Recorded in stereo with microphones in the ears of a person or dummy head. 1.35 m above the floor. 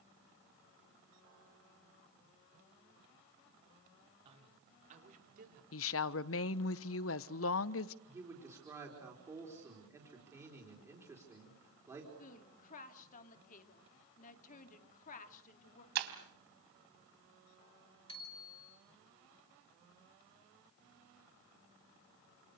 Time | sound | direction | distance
4.2 | a man speaking | 35° right (ahead or behind) | 4 m
5.7 | a woman speaking | 70° left (ahead or behind) | 1.0 m
8.1 | a man speaking | 10° right (ahead or behind) | 4 m
12.2 | a woman speaking | 45° left (ahead or behind) | 2.5 m
15.9 | breaking glass | 60° right (ahead or behind) | 3 m
18.1 | a bicycle bell | 30° left (ahead or behind) | 3.5 m